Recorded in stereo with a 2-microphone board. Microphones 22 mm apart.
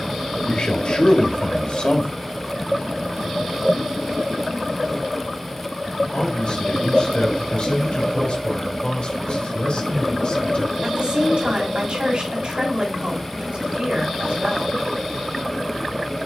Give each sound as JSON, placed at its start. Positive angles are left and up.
{"t": 0.5, "sound": "a man speaking", "side_deg": 50, "distance_m": 1.2}
{"t": 6.1, "sound": "a man speaking", "side_deg": 55, "distance_m": 2.0}
{"t": 10.8, "sound": "a woman speaking", "side_deg": -45, "distance_m": 1.4}